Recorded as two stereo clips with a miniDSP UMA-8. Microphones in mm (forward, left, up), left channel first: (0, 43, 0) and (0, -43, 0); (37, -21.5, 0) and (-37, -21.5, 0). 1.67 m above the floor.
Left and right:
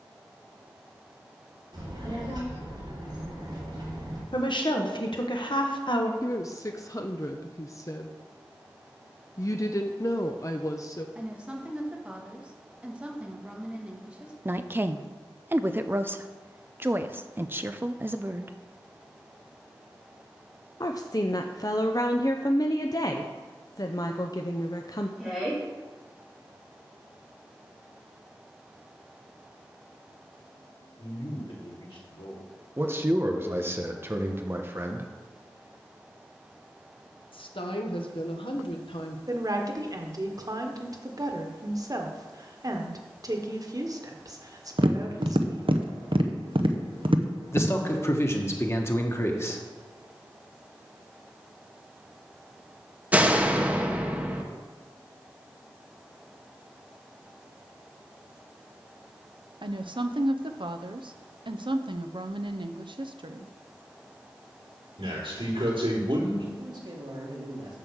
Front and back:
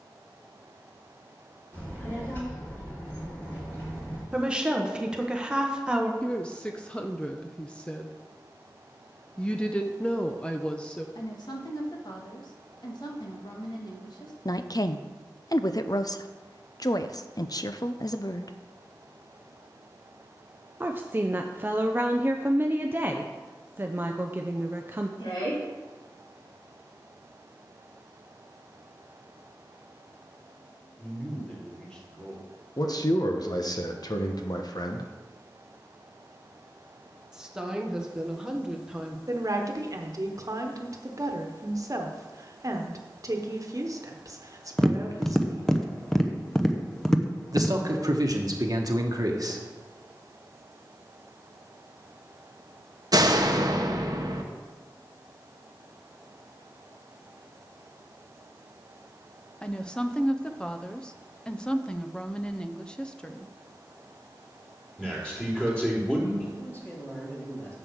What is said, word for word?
From a shelf he took a half-hour. Here's six hundred, he said. You didn't know I was so... I know something of the fathers, and something of Roman and English. Night came, and with it Rosa, joyous and cheerful as a bird. I've seen that fellow round here for many a day, said Michael, giving the recompense. Hey? What's yours? I said, turning to my friend. Stein has been a hundred times. Then Raggedy Andy climbed into the gutter himself, and, taking a few steps, spread out his feet. The stock of provisions began to increase. I know something of the fathers, and something of Roman and English history. Next, he cuts a wooden...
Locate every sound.
1.7 s a child speaking: 60° right, 3 m
4.3 s a woman speaking: 105° left, 1.1 m
6.2 s a woman speaking: 70° left, 0.6 m
11.2 s a woman speaking: 15° right, 1.6 m
14.4 s a woman speaking: 30° right, 0.6 m
20.8 s a woman speaking: 125° left, 0.6 m
25.2 s a woman speaking: straight ahead, 5 m
31.0 s a man speaking: 80° left, 3 m
32.8 s a man speaking: 30° right, 1.1 m
37.3 s a woman speaking: 100° left, 1.3 m
39.3 s a woman speaking: 135° right, 1.3 m
44.8 s tapping: 85° right, 0.9 m
47.5 s a man speaking: 145° left, 1.3 m
53.1 s a door slam: 160° right, 0.9 m
59.6 s a woman speaking: 80° right, 0.7 m
65.0 s a man speaking: 80° right, 3.5 m
66.6 s a man speaking: 65° right, 2.5 m